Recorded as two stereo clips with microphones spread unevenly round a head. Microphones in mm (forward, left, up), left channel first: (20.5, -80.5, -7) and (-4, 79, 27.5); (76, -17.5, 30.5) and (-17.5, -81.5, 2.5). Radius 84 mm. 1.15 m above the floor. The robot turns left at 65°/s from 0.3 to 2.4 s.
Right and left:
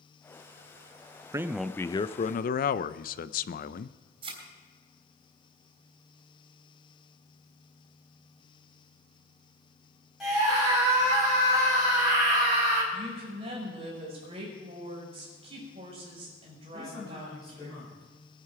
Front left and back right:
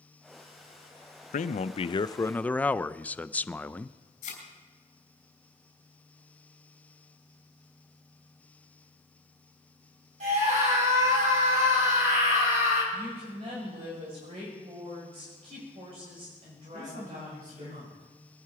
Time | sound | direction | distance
1.3 | a man speaking | 25° left | 0.5 m
4.2 | a thud | 45° left | 3 m
10.2 | a scream | 175° right | 8 m
12.9 | a woman speaking | 155° left | 5.5 m
16.7 | a man speaking | 150° right | 8 m